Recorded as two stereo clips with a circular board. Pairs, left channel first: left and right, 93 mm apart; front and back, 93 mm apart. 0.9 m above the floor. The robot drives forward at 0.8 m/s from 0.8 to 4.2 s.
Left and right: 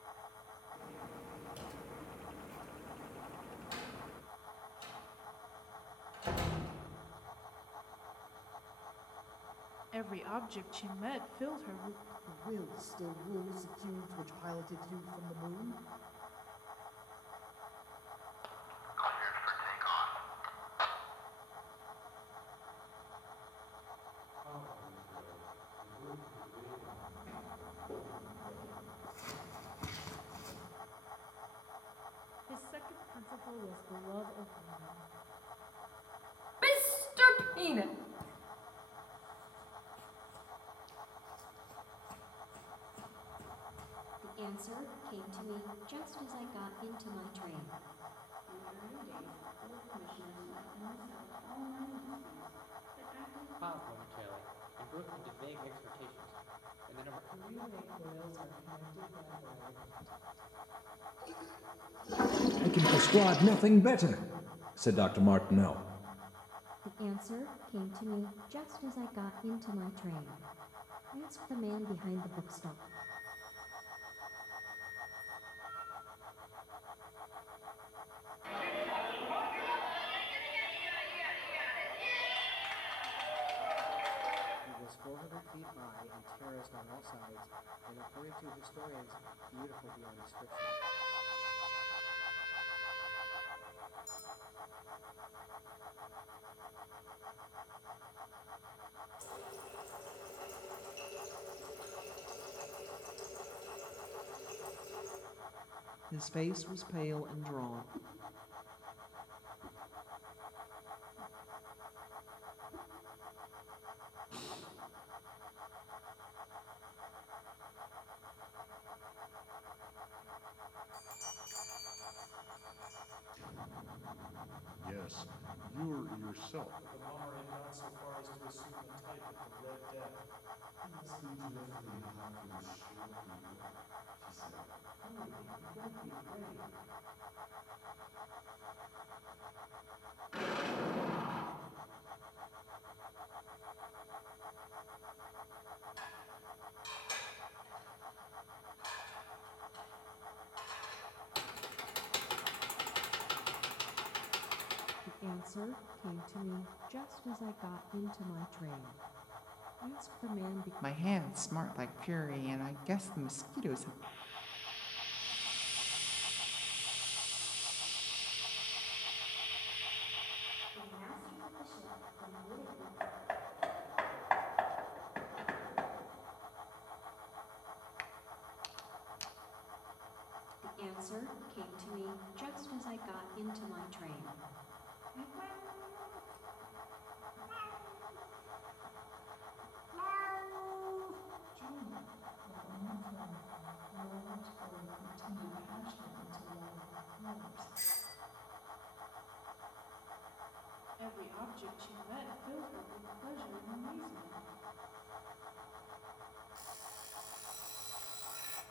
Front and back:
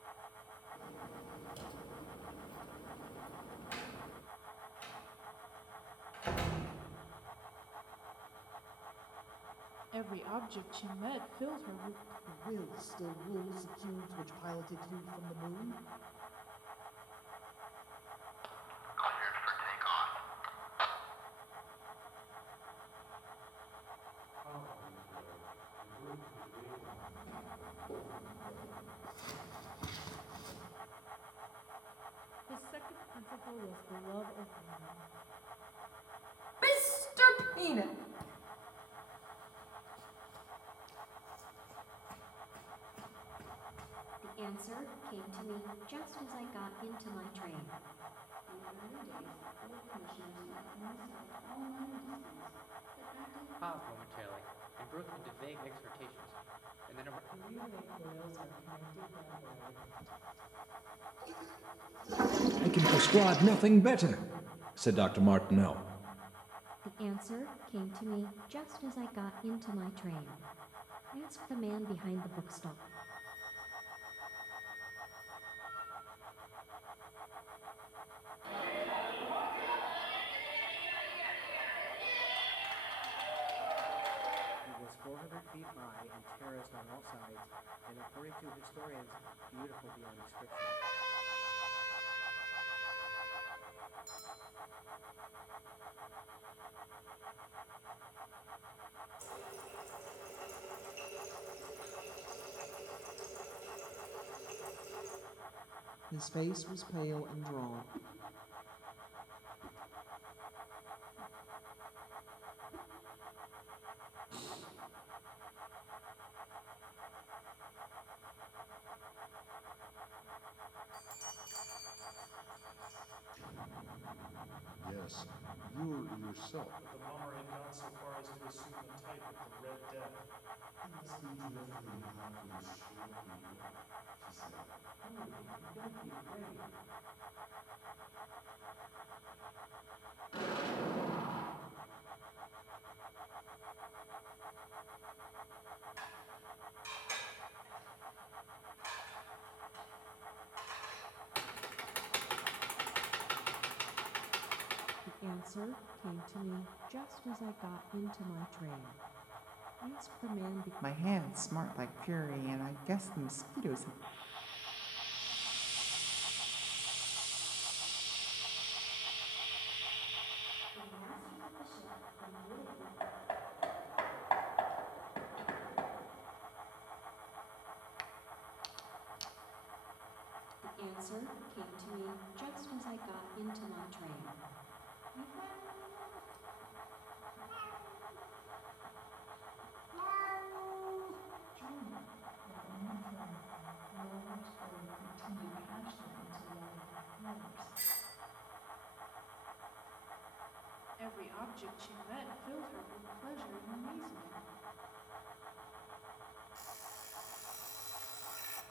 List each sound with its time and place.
1.6 s a drawer: 165° right, 2.5 m
3.7 s a door slam: 65° right, 4.5 m; by 6.8 s 70° right, 4.5 m
9.9 s a woman speaking: 175° right, 0.7 m
12.3 s a man speaking: 40° right, 1.0 m
18.4 s a man speaking: 65° left, 1.1 m
24.4 s a man speaking: 125° right, 8 m
26.8 s footsteps: 25° left, 6.5 m; by 28.9 s 20° left, 5 m
29.0 s scissors: 35° left, 2.0 m
32.5 s a woman speaking: 50° right, 0.9 m
36.6 s a shout: 30° right, 1.0 m
38.2 s footsteps: 140° right, 1.8 m; by 44.1 s 100° left, 4 m
44.2 s a woman speaking: 70° right, 1.9 m
48.5 s a woman speaking: 155° right, 3.5 m
53.6 s a man speaking: 95° right, 1.3 m
57.3 s a woman speaking: 45° left, 4 m
59.8 s a toilet flushing: 130° left, 0.7 m
62.6 s a man speaking: 95° left, 0.7 m
66.8 s a woman speaking: 100° right, 0.7 m
72.8 s a flute: 45° right, 5 m
78.4 s a shout: 170° right, 7 m
84.7 s a man speaking: 65° left, 0.9 m
90.5 s a trumpet: 55° right, 1.5 m
94.1 s a bell: 105° left, 1.1 m
99.2 s a running tap: 120° left, 4.5 m
106.1 s a woman speaking: 15° left, 0.5 m
107.9 s a whoosh: 95° right, 0.9 m
114.3 s breathing: 165° left, 3 m
120.9 s a chime: 35° left, 2 m
123.3 s an explosion: 50° left, 4 m
124.8 s a man speaking: 15° right, 0.9 m
126.8 s a man speaking: 100° left, 4 m
130.8 s a man speaking: 135° right, 9.5 m
135.0 s a man speaking: 70° right, 5 m
140.3 s an explosion: 5° right, 7.5 m
146.0 s dishes clattering: 120° left, 4.5 m
151.3 s typing on a keyboard: 70° left, 1.2 m
155.1 s a woman speaking: 135° left, 0.5 m
160.8 s a woman speaking: 170° right, 0.7 m
164.0 s frying: 160° left, 4.5 m
170.8 s a woman speaking: straight ahead, 3.5 m
173.0 s hammering: 10° right, 2.5 m
178.0 s a crack: 25° left, 0.6 m
180.6 s a woman speaking: 170° right, 2.5 m
185.4 s a cat meowing: 160° right, 1.9 m
191.6 s a woman speaking: 110° left, 5.5 m
197.8 s a doorbell: 125° left, 0.8 m
201.0 s a woman speaking: 90° right, 2.5 m
206.6 s an alarm clock: 50° right, 1.1 m